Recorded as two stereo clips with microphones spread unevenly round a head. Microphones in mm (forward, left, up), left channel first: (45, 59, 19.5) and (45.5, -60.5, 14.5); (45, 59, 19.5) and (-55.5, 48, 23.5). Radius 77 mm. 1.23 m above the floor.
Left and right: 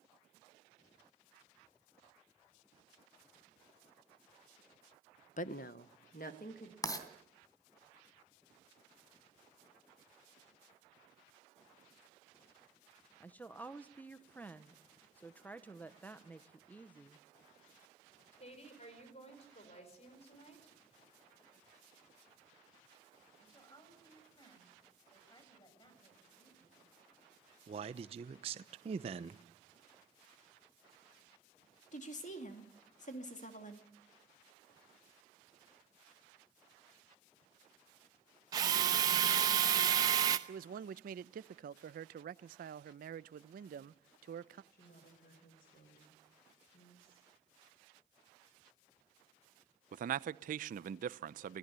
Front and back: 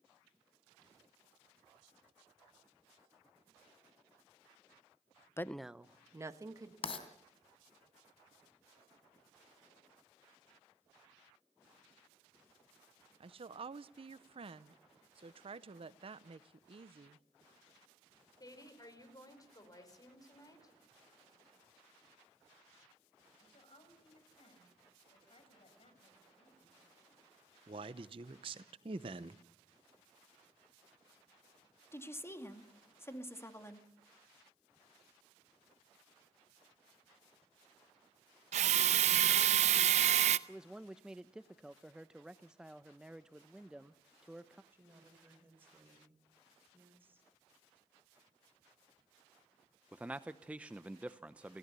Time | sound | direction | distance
5.4 | a woman speaking | 70° left | 0.6 m
6.8 | writing | 30° left | 3 m
13.2 | a woman speaking | 170° left | 0.8 m
18.4 | a woman speaking | 60° left | 4.5 m
23.4 | a woman speaking | 35° left | 6 m
27.7 | a man speaking | 130° right | 0.8 m
31.9 | a woman speaking | 70° left | 2.5 m
38.5 | a drill | 160° right | 0.6 m
40.5 | a man speaking | 90° right | 0.6 m
44.7 | a woman speaking | 115° left | 4 m
49.9 | a man speaking | 95° right | 0.7 m